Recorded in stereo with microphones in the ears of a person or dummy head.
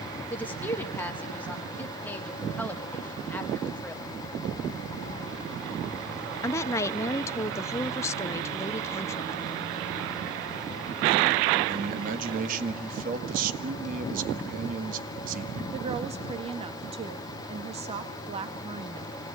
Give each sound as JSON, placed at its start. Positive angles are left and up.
{"t": 0.3, "sound": "a woman speaking", "side_deg": 10, "distance_m": 1.9}
{"t": 6.4, "sound": "a woman speaking", "side_deg": 15, "distance_m": 0.5}
{"t": 11.7, "sound": "a man speaking", "side_deg": -50, "distance_m": 1.8}
{"t": 15.7, "sound": "a woman speaking", "side_deg": -35, "distance_m": 1.5}